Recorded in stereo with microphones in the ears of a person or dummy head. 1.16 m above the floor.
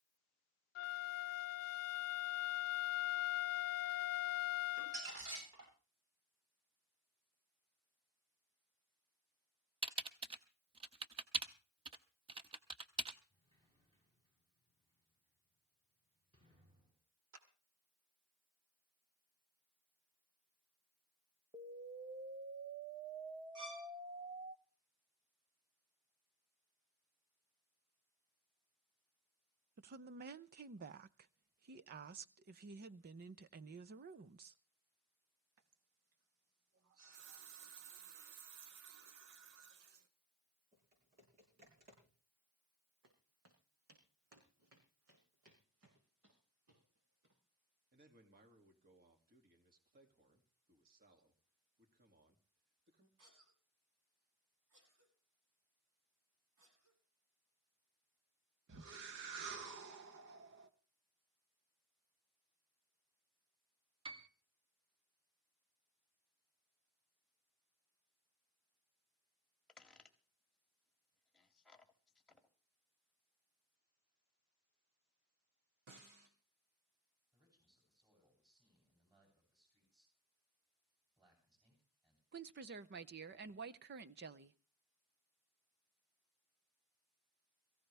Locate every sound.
0.8 s a flute: 60° left (ahead or behind), 0.5 m
4.8 s crumpling: 70° right (ahead or behind), 10 m
9.8 s typing on a keyboard: 30° right (ahead or behind), 0.9 m
13.3 s a sliding door: 35° right (ahead or behind), 5.5 m
17.3 s a clap: 85° right, 2.5 m
21.5 s an explosion: 20° right (ahead or behind), 1.2 m
23.6 s a violin: 60° right (ahead or behind), 3 m
29.8 s a woman speaking: 45° right (ahead or behind), 0.7 m
35.6 s a running tap: 65° right (ahead or behind), 1.3 m
40.7 s typing on a keyboard: 45° right (ahead or behind), 7.5 m
43.0 s footsteps: 75° right (ahead or behind), 5 m; by 47.4 s 65° right (ahead or behind), 6.5 m
47.9 s a man speaking: 50° right (ahead or behind), 2.5 m
53.2 s a cough: 85° right, 9 m
58.7 s a whoosh: 65° right (ahead or behind), 1.2 m
64.0 s a piano: 30° right (ahead or behind), 1.5 m
69.7 s a squeak: 5° left (ahead or behind), 1.5 m
75.9 s a snare drum: 60° right (ahead or behind), 3.5 m
77.3 s a man speaking: 25° right (ahead or behind), 7.5 m
82.3 s a woman speaking: 45° right (ahead or behind), 0.8 m